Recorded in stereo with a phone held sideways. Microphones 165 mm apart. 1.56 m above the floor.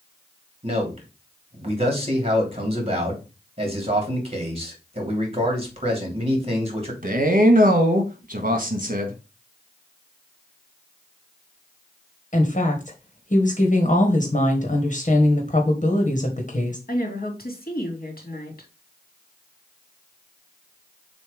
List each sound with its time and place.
0.6 s a man speaking: 40° right (ahead or behind), 3 m
7.0 s a man speaking: 55° right (ahead or behind), 1.8 m
12.3 s a woman speaking: 45° left (ahead or behind), 1.5 m
16.9 s a woman speaking: 65° left (ahead or behind), 3 m